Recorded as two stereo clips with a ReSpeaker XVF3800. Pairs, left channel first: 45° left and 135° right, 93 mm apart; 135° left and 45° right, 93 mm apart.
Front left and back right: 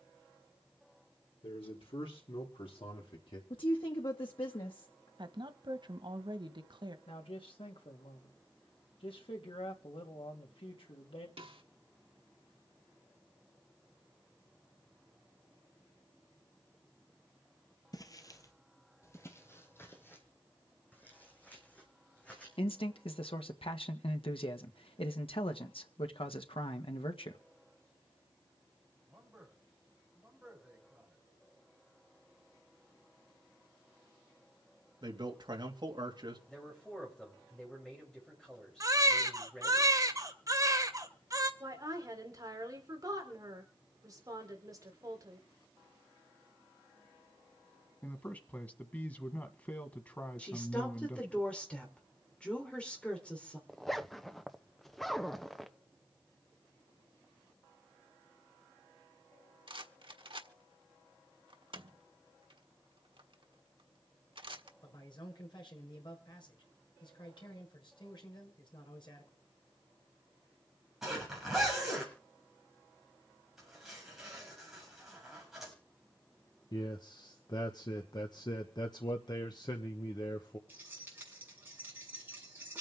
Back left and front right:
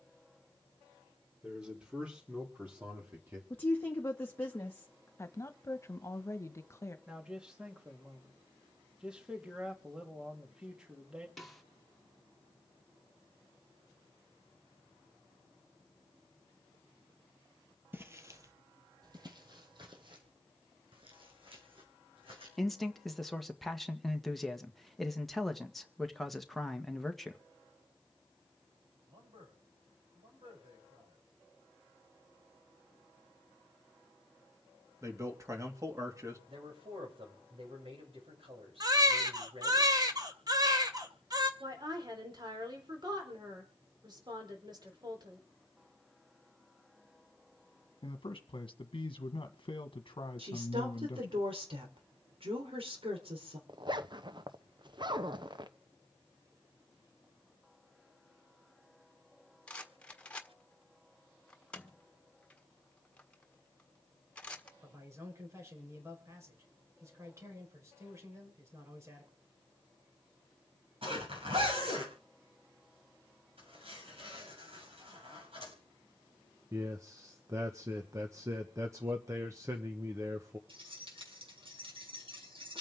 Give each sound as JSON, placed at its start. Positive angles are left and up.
{"t": 1.4, "sound": "a man speaking", "azimuth_deg": 35, "distance_m": 3.5}
{"t": 3.5, "sound": "a woman speaking", "azimuth_deg": 65, "distance_m": 1.8}
{"t": 5.2, "sound": "a woman speaking", "azimuth_deg": -165, "distance_m": 1.5}
{"t": 7.1, "sound": "a man speaking", "azimuth_deg": 35, "distance_m": 3.0}
{"t": 11.4, "sound": "a snare drum", "azimuth_deg": -135, "distance_m": 1.7}
{"t": 17.9, "sound": "footsteps", "azimuth_deg": 15, "distance_m": 1.9}
{"t": 22.6, "sound": "a man speaking", "azimuth_deg": 45, "distance_m": 1.6}
{"t": 29.1, "sound": "a man speaking", "azimuth_deg": -55, "distance_m": 8.5}
{"t": 35.0, "sound": "a man speaking", "azimuth_deg": -100, "distance_m": 3.0}
{"t": 36.5, "sound": "a man speaking", "azimuth_deg": -40, "distance_m": 8.0}
{"t": 38.8, "sound": "a baby crying", "azimuth_deg": -85, "distance_m": 2.0}
{"t": 41.6, "sound": "a woman speaking", "azimuth_deg": -85, "distance_m": 4.0}
{"t": 48.0, "sound": "a man speaking", "azimuth_deg": 110, "distance_m": 1.6}
{"t": 50.4, "sound": "a woman speaking", "azimuth_deg": -35, "distance_m": 4.0}
{"t": 53.7, "sound": "a zipper", "azimuth_deg": -45, "distance_m": 0.7}
{"t": 59.7, "sound": "a rattle", "azimuth_deg": -150, "distance_m": 1.5}
{"t": 64.8, "sound": "a man speaking", "azimuth_deg": 15, "distance_m": 5.0}
{"t": 71.0, "sound": "a zipper", "azimuth_deg": -50, "distance_m": 7.5}
{"t": 76.7, "sound": "a man speaking", "azimuth_deg": 10, "distance_m": 1.3}
{"t": 80.7, "sound": "keys jangling", "azimuth_deg": -65, "distance_m": 7.0}